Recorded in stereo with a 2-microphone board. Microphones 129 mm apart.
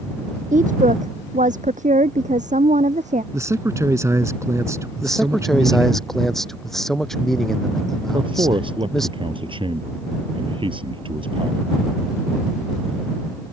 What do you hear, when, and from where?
0.5 s a woman speaking: 75° right (ahead or behind); by 3.2 s 70° right (ahead or behind)
3.3 s a man speaking: 25° right (ahead or behind)
5.0 s a man speaking: centre (ahead or behind)
8.1 s a man speaking: 40° right (ahead or behind)